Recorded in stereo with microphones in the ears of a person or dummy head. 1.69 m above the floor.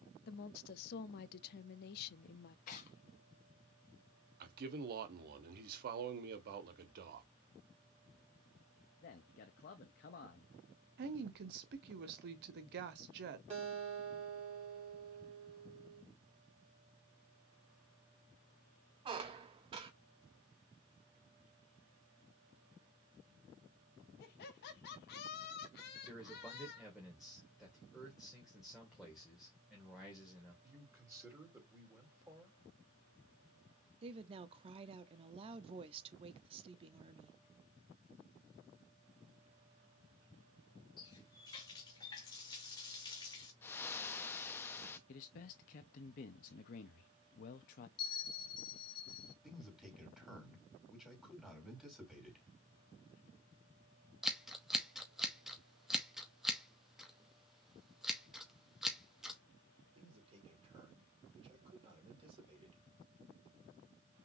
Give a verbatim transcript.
The monster saw my determination in my plea. I've given Lawton one, and he's following me about like a dog. Then, get a club and come on. Hanging conspicuously to the gas jet. There is abundant evidence that the Earth sinks in some places and rises in others. You consider that we went far? David now cried out in a loud voice to wake the sleeping army. It is best kept in bins in the granary, well tried. Things have taken a turn, which I could not have anticipated.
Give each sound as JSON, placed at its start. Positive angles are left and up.
{"t": 0.3, "sound": "a woman speaking", "side_deg": 60, "distance_m": 0.6}
{"t": 2.7, "sound": "tearing paper", "side_deg": 50, "distance_m": 1.1}
{"t": 4.4, "sound": "a man speaking", "side_deg": -55, "distance_m": 1.1}
{"t": 9.0, "sound": "a man speaking", "side_deg": 40, "distance_m": 0.6}
{"t": 11.0, "sound": "a woman speaking", "side_deg": -55, "distance_m": 0.9}
{"t": 13.5, "sound": "a guitar", "side_deg": -35, "distance_m": 3.0}
{"t": 19.1, "sound": "a squeak", "side_deg": -25, "distance_m": 0.7}
{"t": 24.2, "sound": "laughter", "side_deg": 60, "distance_m": 2.0}
{"t": 26.0, "sound": "a man speaking", "side_deg": -5, "distance_m": 1.4}
{"t": 30.6, "sound": "a man speaking", "side_deg": -15, "distance_m": 3.0}
{"t": 34.0, "sound": "a woman speaking", "side_deg": -30, "distance_m": 0.6}
{"t": 41.0, "sound": "a running tap", "side_deg": 20, "distance_m": 0.9}
{"t": 43.6, "sound": "frying", "side_deg": 10, "distance_m": 0.5}
{"t": 45.1, "sound": "a man speaking", "side_deg": 40, "distance_m": 0.6}
{"t": 48.0, "sound": "a bell", "side_deg": 25, "distance_m": 1.7}
{"t": 49.4, "sound": "a man speaking", "side_deg": -5, "distance_m": 2.5}
{"t": 54.2, "sound": "scissors", "side_deg": 0, "distance_m": 0.8}
{"t": 60.0, "sound": "a man speaking", "side_deg": -30, "distance_m": 2.5}